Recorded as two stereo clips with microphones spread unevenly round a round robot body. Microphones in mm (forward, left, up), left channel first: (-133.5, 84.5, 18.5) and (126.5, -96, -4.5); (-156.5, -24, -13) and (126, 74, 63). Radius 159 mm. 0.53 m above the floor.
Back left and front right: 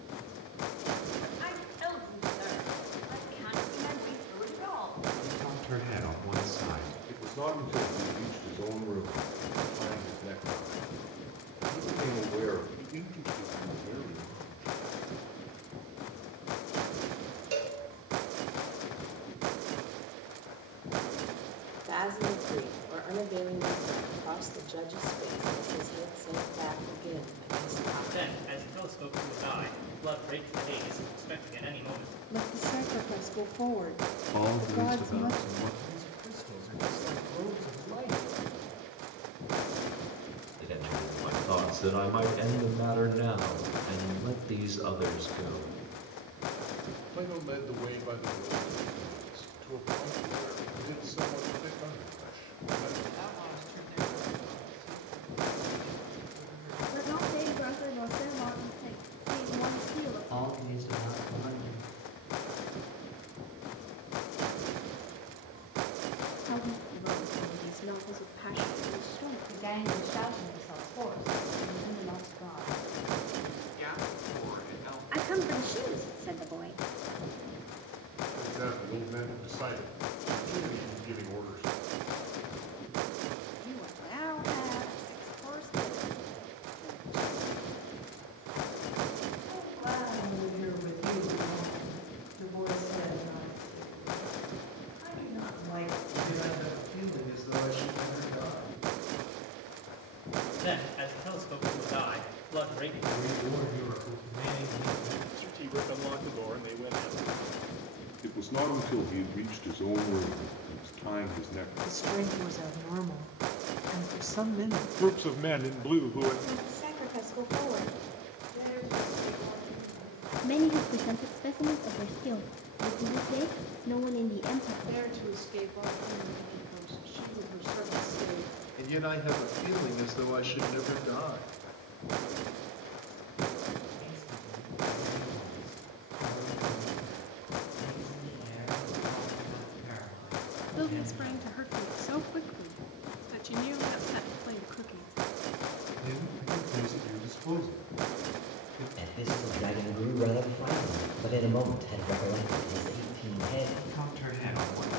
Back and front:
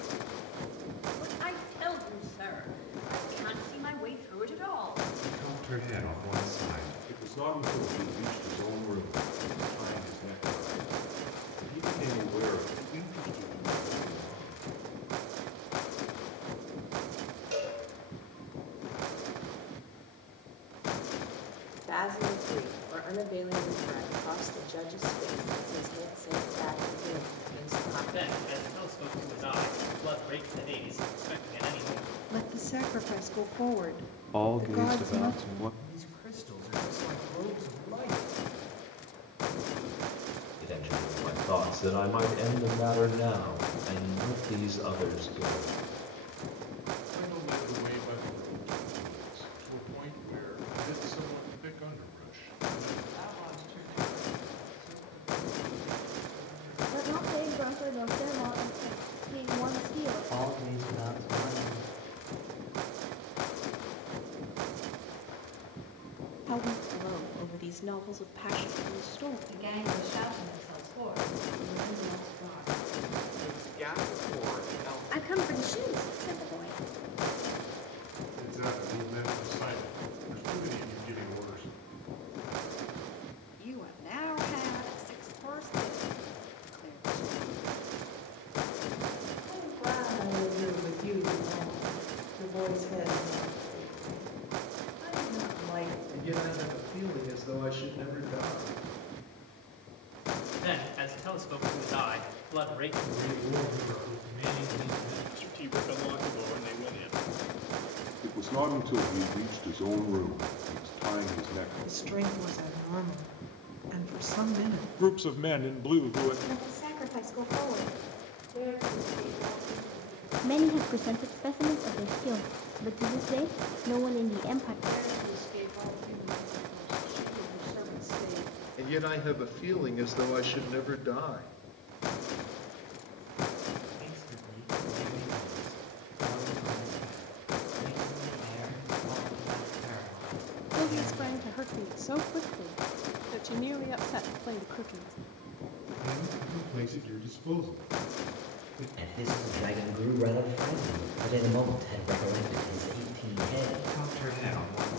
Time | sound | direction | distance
1.2 | a woman speaking | 125° left | 2.5 m
5.2 | a man speaking | 40° right | 1.9 m
7.1 | a man speaking | 130° right | 2.5 m
12.8 | a man speaking | 105° right | 6 m
17.5 | a cowbell | 30° right | 5.5 m
21.9 | a woman speaking | 100° right | 1.9 m
28.1 | a man speaking | 95° right | 2 m
32.3 | a woman speaking | 155° right | 1.2 m
34.3 | a man speaking | 125° left | 1.0 m
35.8 | a man speaking | 100° right | 6.5 m
40.6 | a man speaking | 85° right | 5 m
47.1 | a man speaking | 40° left | 2 m
53.1 | a woman speaking | straight ahead | 4.5 m
56.9 | a woman speaking | 105° left | 1.1 m
60.3 | a man speaking | 105° left | 3 m
66.5 | a woman speaking | straight behind | 1.1 m
69.5 | a woman speaking | 65° left | 5 m
73.4 | a woman speaking | 120° left | 2 m
75.1 | a woman speaking | 110° right | 1.4 m
78.4 | a man speaking | 45° left | 4 m
83.6 | a woman speaking | 140° right | 1.3 m
89.5 | a woman speaking | 105° left | 8.5 m
96.1 | a man speaking | 100° left | 9.5 m
100.6 | a man speaking | 145° right | 2 m
103.0 | a man speaking | 65° left | 5.5 m
105.3 | a man speaking | 110° right | 1.7 m
108.2 | a man speaking | 110° left | 1.3 m
111.8 | a woman speaking | 40° left | 1.0 m
115.0 | a man speaking | 130° right | 0.9 m
116.5 | a woman speaking | 100° right | 3 m
118.5 | a woman speaking | 120° left | 10 m
120.4 | a woman speaking | 135° left | 0.7 m
124.8 | a woman speaking | 5° right | 1.3 m
128.8 | a man speaking | 170° left | 1.4 m
134.0 | a man speaking | 95° left | 5.5 m
140.8 | a woman speaking | 155° left | 0.7 m
146.0 | a man speaking | 30° right | 4.5 m
149.0 | a man speaking | 75° left | 1.9 m
153.8 | a man speaking | 125° left | 4 m